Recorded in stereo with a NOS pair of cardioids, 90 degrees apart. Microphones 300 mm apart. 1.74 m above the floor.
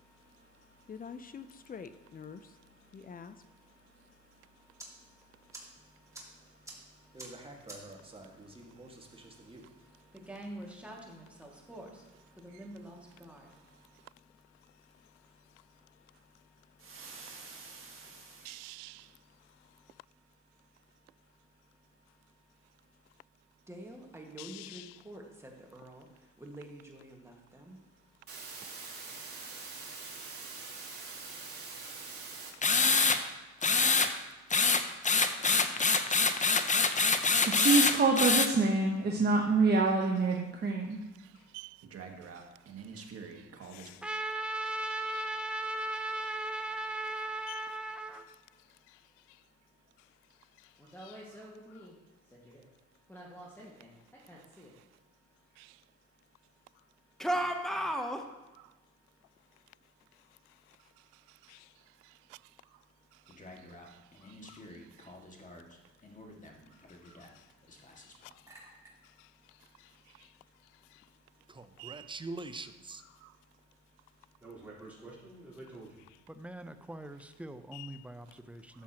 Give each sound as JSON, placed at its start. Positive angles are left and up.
{"t": 0.9, "sound": "a woman speaking", "azimuth_deg": 30, "distance_m": 0.5}
{"t": 4.8, "sound": "ticking", "azimuth_deg": -10, "distance_m": 2.0}
{"t": 7.1, "sound": "a man speaking", "azimuth_deg": -20, "distance_m": 1.8}
{"t": 10.1, "sound": "a woman speaking", "azimuth_deg": -5, "distance_m": 2.0}
{"t": 16.8, "sound": "frying", "azimuth_deg": -45, "distance_m": 1.8}
{"t": 23.7, "sound": "a woman speaking", "azimuth_deg": -10, "distance_m": 1.7}
{"t": 28.3, "sound": "a hiss", "azimuth_deg": -50, "distance_m": 3.5}
{"t": 32.6, "sound": "a drill", "azimuth_deg": 25, "distance_m": 0.7}
{"t": 37.5, "sound": "a woman speaking", "azimuth_deg": -35, "distance_m": 1.0}
{"t": 41.8, "sound": "a man speaking", "azimuth_deg": -50, "distance_m": 1.5}
{"t": 44.0, "sound": "a trumpet", "azimuth_deg": -5, "distance_m": 0.6}
{"t": 50.8, "sound": "a woman speaking", "azimuth_deg": 10, "distance_m": 1.7}
{"t": 57.2, "sound": "a shout", "azimuth_deg": 0, "distance_m": 0.8}
{"t": 63.3, "sound": "a man speaking", "azimuth_deg": 25, "distance_m": 2.0}
{"t": 68.5, "sound": "a clink", "azimuth_deg": -10, "distance_m": 4.0}
{"t": 71.5, "sound": "a man speaking", "azimuth_deg": -15, "distance_m": 0.6}
{"t": 74.4, "sound": "a man speaking", "azimuth_deg": -5, "distance_m": 4.0}
{"t": 76.3, "sound": "a man speaking", "azimuth_deg": -5, "distance_m": 0.6}